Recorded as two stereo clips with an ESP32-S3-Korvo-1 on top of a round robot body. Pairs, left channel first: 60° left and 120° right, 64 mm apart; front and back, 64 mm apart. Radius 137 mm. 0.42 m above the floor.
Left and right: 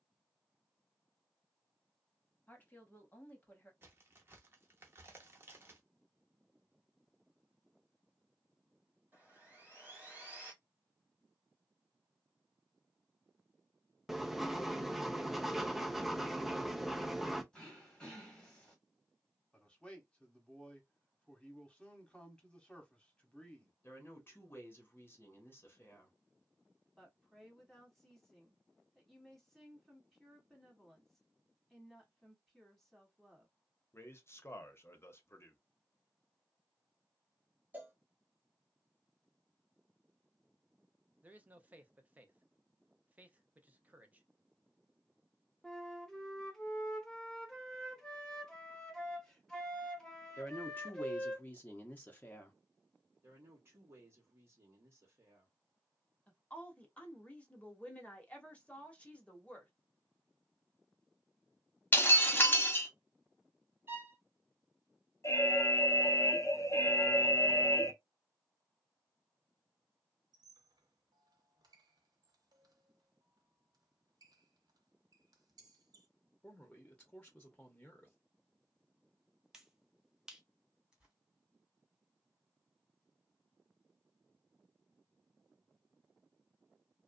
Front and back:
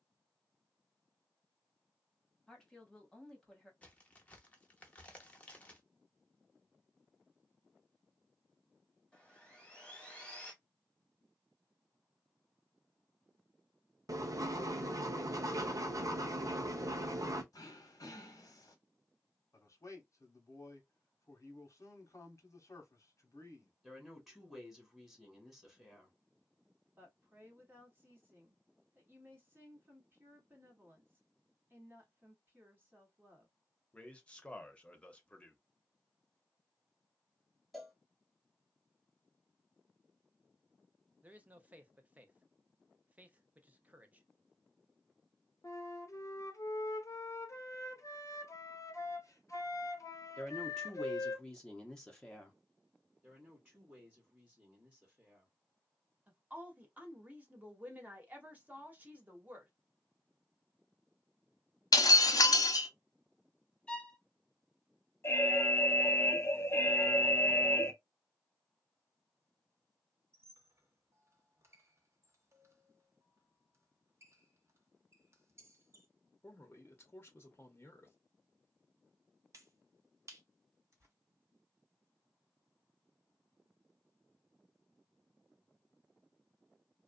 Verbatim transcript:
Hartfield will only put her... Let us wait, said the boy, for he will soon come to the surface to breathe. There are no two ways of reasoning in this affair. But pray without ceasing, that you may sing from pure benevolence, and not from pure self-love. Raised scars are thus produced. There is no faith but faith, faith which is courage. There are no two ways of reasoning in this affair. There are no two ways of reasoning in this affair. Of all the unreasonable women I ever saw, she's the worst. Formerly, its course was upon the earth.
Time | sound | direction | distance
2.5 | a woman speaking | 65° left | 1.4 m
3.8 | a crack | 70° right | 0.8 m
9.1 | sawing | 65° right | 1.4 m
14.1 | writing | 155° left | 0.5 m
17.5 | throat clearing | 20° right | 1.1 m
19.5 | a man speaking | 10° right | 1.1 m
23.8 | a woman speaking | 90° left | 1.6 m
27.0 | a woman speaking | 145° left | 1.7 m
33.9 | a man speaking | 60° left | 1.0 m
37.7 | a cowbell | 90° right | 1.3 m
41.2 | a man speaking | 150° right | 0.8 m
45.6 | a flute | 20° right | 0.9 m
50.4 | a woman speaking | 65° left | 0.8 m
53.2 | a woman speaking | 115° right | 1.3 m
56.3 | a woman speaking | 120° left | 1.2 m
61.9 | breaking glass | straight ahead | 0.9 m
63.9 | a violin | 70° right | 0.9 m
65.2 | an alarm | 35° left | 0.9 m
70.3 | a squeak | 135° right | 0.8 m
76.4 | a man speaking | 10° left | 0.9 m
79.5 | a finger snap | 160° left | 0.9 m
80.9 | tearing paper | 165° left | 1.8 m